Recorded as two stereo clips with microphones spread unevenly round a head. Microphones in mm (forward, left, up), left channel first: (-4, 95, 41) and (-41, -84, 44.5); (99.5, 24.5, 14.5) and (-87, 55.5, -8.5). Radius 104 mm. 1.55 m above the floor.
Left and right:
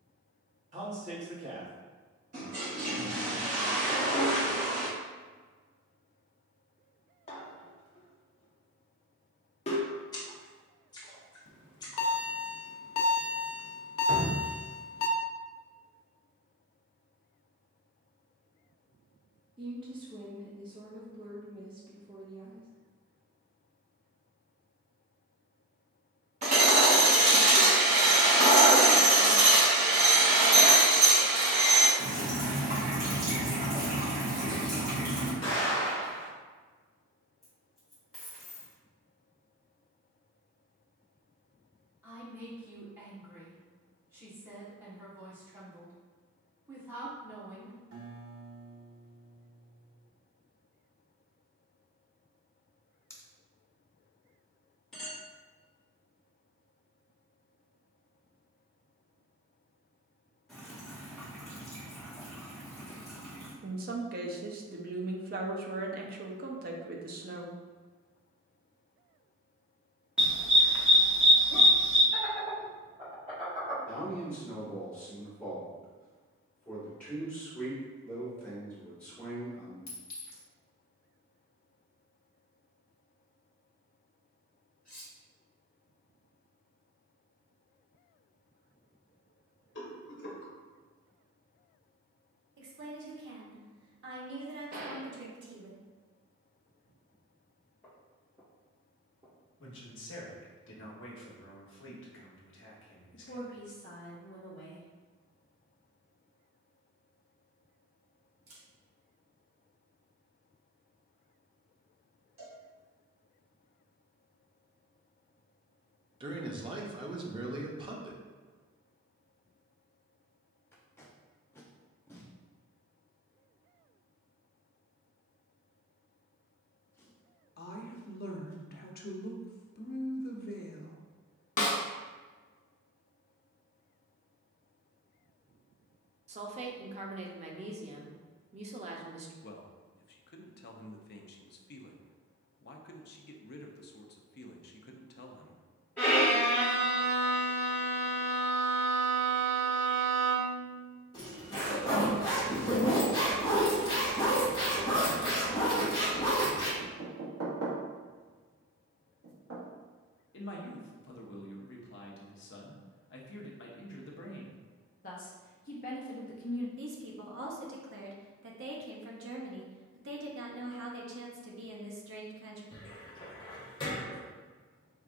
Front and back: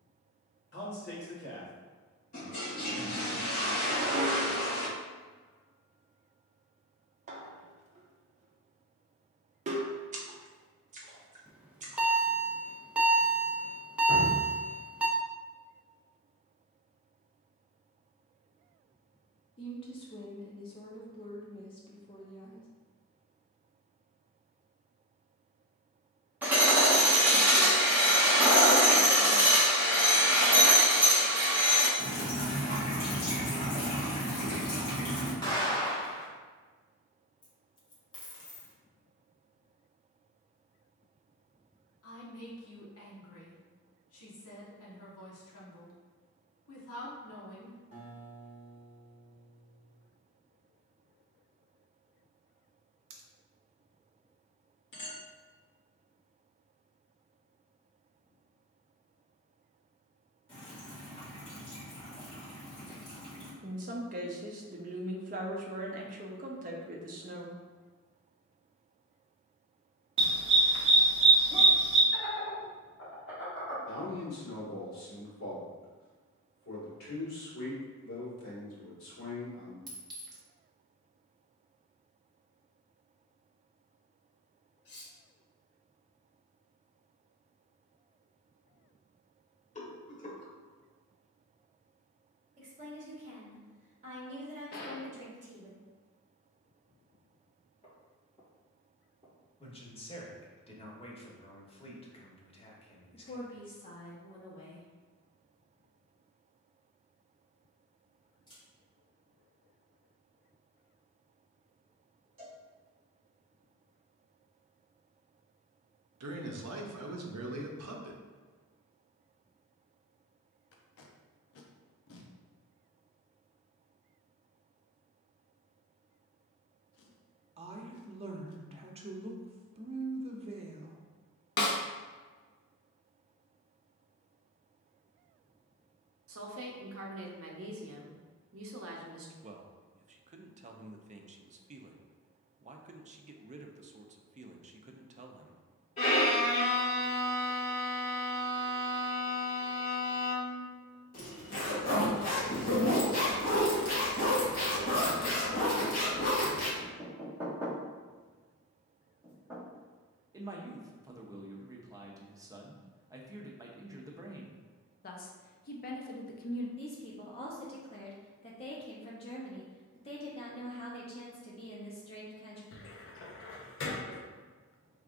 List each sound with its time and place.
0.7 s a man speaking: 45° right, 1.5 m
2.3 s a toilet flushing: 50° right, 1.5 m
3.9 s dishes clattering: 125° left, 0.7 m
10.1 s a splash: 135° left, 0.8 m
11.5 s a bell: 85° left, 0.6 m
14.1 s dripping: 65° right, 1.0 m
19.6 s a woman speaking: 45° right, 0.6 m
26.4 s hammering: 105° right, 1.0 m
32.0 s dripping: 55° right, 1.3 m
35.4 s an explosion: 25° left, 1.6 m
37.4 s a dropped coin: 10° right, 1.0 m
42.0 s a woman speaking: 25° right, 1.3 m
47.9 s a guitar: 130° right, 1.3 m
53.1 s a pop: 155° left, 0.8 m
54.9 s a clink: 10° right, 1.6 m
60.5 s dripping: 10° right, 1.6 m
63.6 s a woman speaking: 135° right, 0.6 m
70.2 s a dog barking: straight behind, 0.9 m
72.1 s laughter: 45° right, 1.8 m
73.9 s a man speaking: 5° right, 2.0 m
79.9 s a clink: 100° left, 1.1 m
84.8 s cutlery clinking: 5° right, 1.3 m
89.8 s a rattle: 45° left, 1.2 m
92.6 s a woman speaking: 130° right, 1.4 m
94.7 s a gunshot: 55° right, 0.5 m
97.8 s footsteps: 5° right, 1.9 m; by 99.4 s 130° right, 1.7 m
99.6 s a man speaking: 50° left, 1.1 m
103.1 s a woman speaking: 35° left, 0.9 m
108.5 s a camera shutter: 80° right, 1.5 m
112.4 s a cowbell: 140° right, 1.8 m
116.2 s a man speaking: 165° right, 0.7 m
120.7 s tape being pulled: straight ahead, 0.6 m
127.6 s a woman speaking: 115° left, 0.8 m
131.6 s a snare drum: 25° left, 0.8 m
136.3 s a woman speaking: 155° right, 0.7 m
139.4 s a man speaking: 115° left, 0.6 m
146.0 s a violin: straight ahead, 1.4 m
151.1 s a zipper: 10° left, 1.2 m
156.8 s knocking: 105° right, 1.4 m
160.3 s a man speaking: 95° left, 0.8 m
165.0 s a woman speaking: 25° left, 0.8 m
166.8 s a woman speaking: 70° right, 0.8 m
172.7 s a cupboard door: 10° left, 0.6 m